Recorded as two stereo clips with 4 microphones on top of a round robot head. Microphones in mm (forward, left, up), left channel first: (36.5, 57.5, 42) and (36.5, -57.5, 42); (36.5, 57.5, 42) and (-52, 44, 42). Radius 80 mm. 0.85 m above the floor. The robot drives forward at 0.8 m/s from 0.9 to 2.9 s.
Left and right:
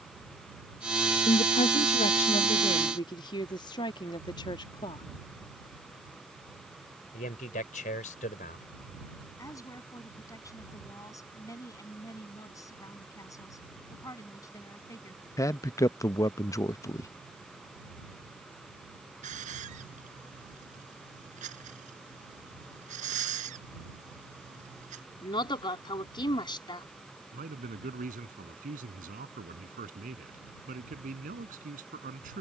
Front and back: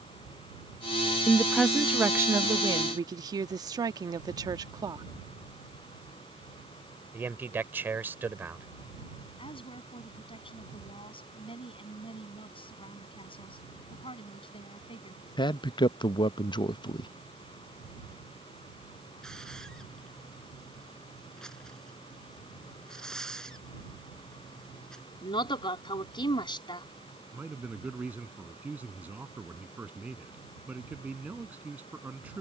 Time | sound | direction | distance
1.3 | a woman speaking | 75° left | ?
7.1 | a man speaking | 120° left | ?
9.4 | a woman speaking | 30° left | ?
15.4 | a man speaking | 30° left | ?
19.2 | a hiss | 75° right | ?
25.2 | a woman speaking | 40° left | ?
27.3 | a man speaking | 95° right | ?